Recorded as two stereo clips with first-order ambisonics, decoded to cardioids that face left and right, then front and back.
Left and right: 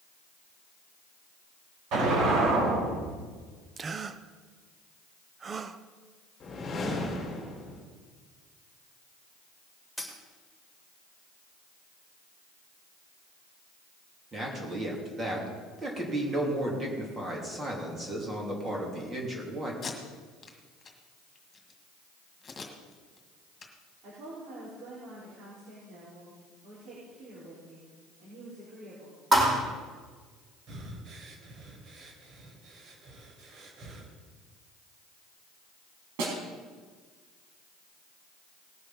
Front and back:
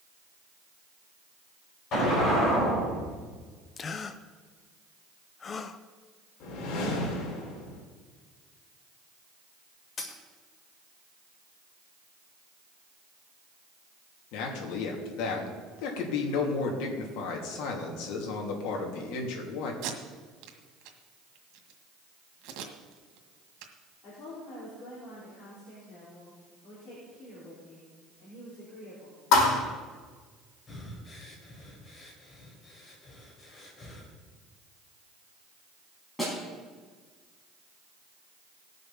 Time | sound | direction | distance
1.9 | an explosion | 50° right | 6 m
3.8 | a gasp | 40° right | 0.5 m
6.4 | a whoosh | 25° left | 3 m
10.0 | a dropped coin | 5° right | 1.6 m
14.3 | a man speaking | 15° right | 3 m
19.8 | tape being pulled | 160° left | 1.8 m
24.0 | a woman speaking | 50° right | 4.5 m
29.3 | a thud | 20° right | 4 m
30.7 | breathing | 55° right | 2 m
36.2 | a snare drum | 80° right | 4.5 m